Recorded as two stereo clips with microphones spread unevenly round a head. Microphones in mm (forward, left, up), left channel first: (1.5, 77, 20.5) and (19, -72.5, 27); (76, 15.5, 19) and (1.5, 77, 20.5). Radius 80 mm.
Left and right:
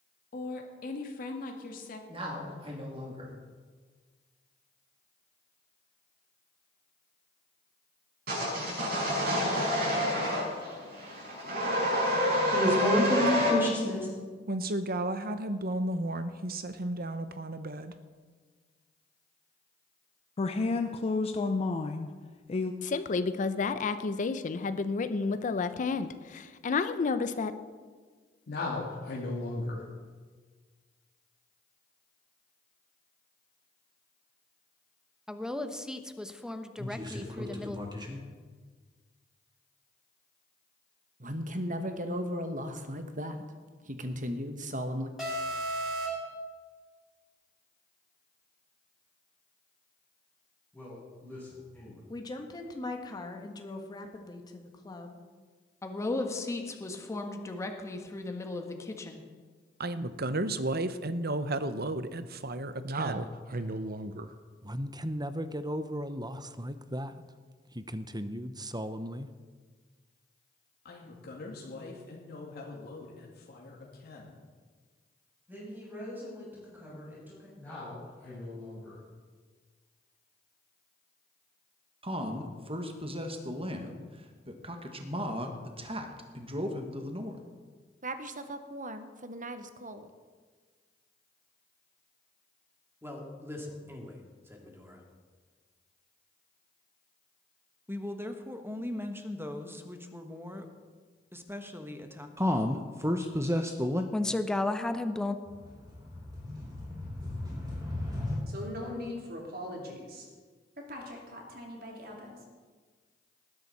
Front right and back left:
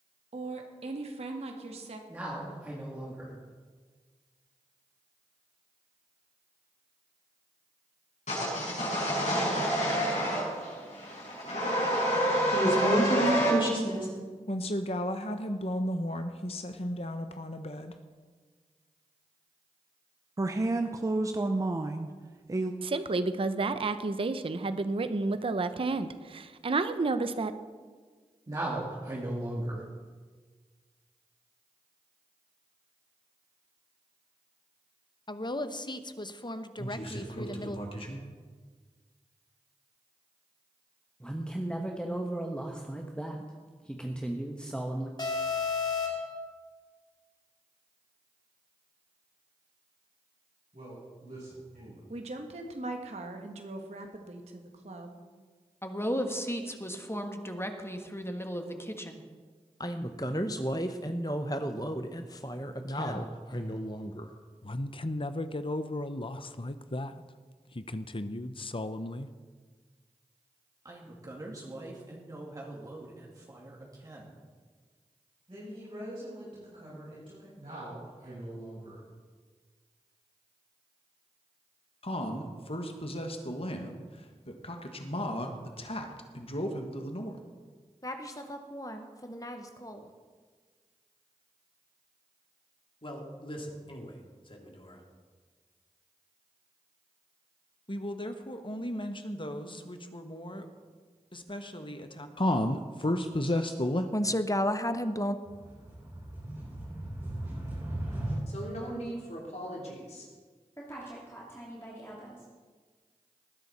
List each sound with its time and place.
0.3 s a woman speaking: 130° left, 2 m
2.1 s a man speaking: 140° right, 2.5 m
8.3 s sawing: 55° right, 6 m
12.5 s a woman speaking: 5° right, 6 m
14.5 s a woman speaking: 60° right, 0.7 m
20.4 s a woman speaking: 105° left, 0.8 m
22.8 s a woman speaking: 125° left, 0.8 m
28.5 s a man speaking: 85° left, 1.9 m
35.3 s a woman speaking: 5° left, 0.9 m
36.8 s a man speaking: 20° right, 3 m
41.2 s a man speaking: 125° right, 1.2 m
45.2 s an alarm: 5° left, 7 m
50.7 s a man speaking: 175° left, 7.5 m
52.1 s a woman speaking: 160° left, 1.5 m
55.8 s a woman speaking: 25° left, 1.6 m
59.8 s a woman speaking: 100° right, 0.7 m
62.8 s a man speaking: 80° right, 0.6 m
64.6 s a man speaking: 20° right, 0.6 m
70.8 s a woman speaking: 85° left, 2.5 m
75.5 s a woman speaking: 160° right, 7.5 m
77.6 s a man speaking: 175° left, 6.5 m
82.0 s a man speaking: 30° right, 1.4 m
88.0 s a woman speaking: 85° right, 1.0 m
93.0 s a man speaking: 5° right, 2 m
97.9 s a woman speaking: 5° right, 1.3 m
102.4 s a man speaking: 10° right, 0.7 m
104.1 s a woman speaking: 10° left, 0.8 m
105.5 s a rattle: 150° right, 6.5 m
108.5 s a woman speaking: 60° right, 3.5 m
110.8 s a woman speaking: 115° right, 3 m